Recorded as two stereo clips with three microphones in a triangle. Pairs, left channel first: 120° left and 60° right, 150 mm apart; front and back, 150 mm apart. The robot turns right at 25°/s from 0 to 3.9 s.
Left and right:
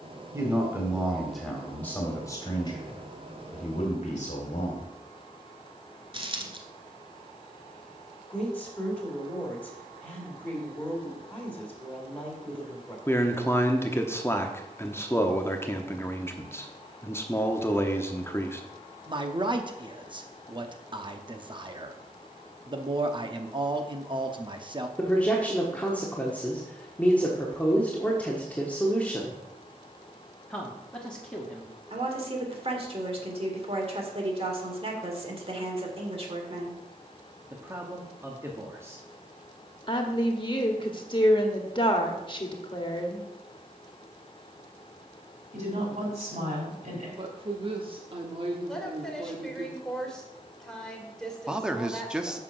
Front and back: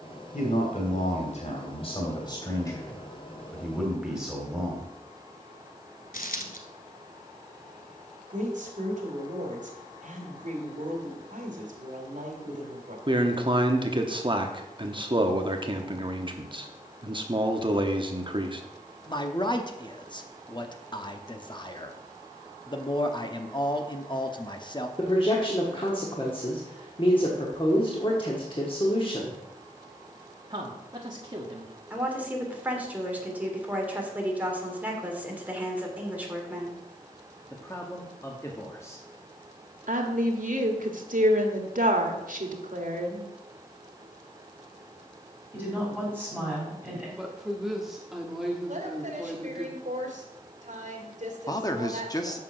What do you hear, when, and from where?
0.3 s a man speaking: 5° left, 1.7 m; by 4.9 s 95° left, 1.7 m
6.1 s a dropped coin: 5° right, 1.2 m
8.3 s a woman speaking: 160° right, 2.5 m
13.1 s a man speaking: straight behind, 0.9 m
19.1 s a man speaking: 30° right, 0.8 m
25.0 s a man speaking: 40° left, 1.3 m
30.5 s a man speaking: 165° right, 1.3 m
31.9 s a woman speaking: 100° right, 2.0 m
37.5 s a man speaking: 25° right, 1.1 m
39.9 s a woman speaking: 170° left, 1.5 m
45.5 s a woman speaking: 85° right, 3.5 m
47.2 s a woman speaking: 95° right, 1.0 m
48.7 s a woman speaking: 155° right, 2 m
51.5 s a man speaking: 20° left, 0.8 m